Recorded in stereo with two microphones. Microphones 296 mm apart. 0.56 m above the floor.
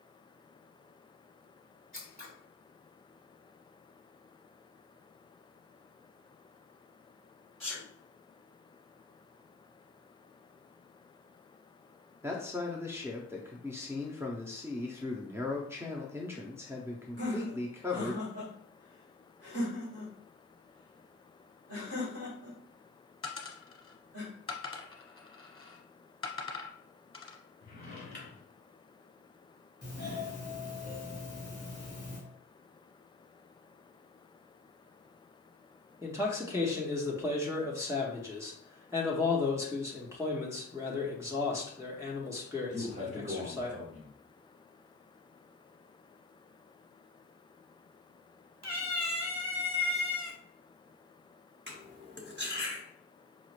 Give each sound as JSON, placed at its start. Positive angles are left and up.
{"t": 1.9, "sound": "scissors", "side_deg": -60, "distance_m": 1.9}
{"t": 7.6, "sound": "a sneeze", "side_deg": 0, "distance_m": 1.4}
{"t": 12.2, "sound": "a man speaking", "side_deg": -10, "distance_m": 0.6}
{"t": 17.2, "sound": "laughter", "side_deg": -50, "distance_m": 1.7}
{"t": 23.2, "sound": "a dropped coin", "side_deg": 15, "distance_m": 0.8}
{"t": 27.6, "sound": "a drawer", "side_deg": -45, "distance_m": 1.9}
{"t": 29.8, "sound": "a doorbell", "side_deg": -35, "distance_m": 2.0}
{"t": 36.0, "sound": "a man speaking", "side_deg": -10, "distance_m": 0.8}
{"t": 42.7, "sound": "a man speaking", "side_deg": -25, "distance_m": 1.6}
{"t": 48.6, "sound": "a cat meowing", "side_deg": -65, "distance_m": 1.0}
{"t": 51.7, "sound": "cutlery clinking", "side_deg": -40, "distance_m": 0.8}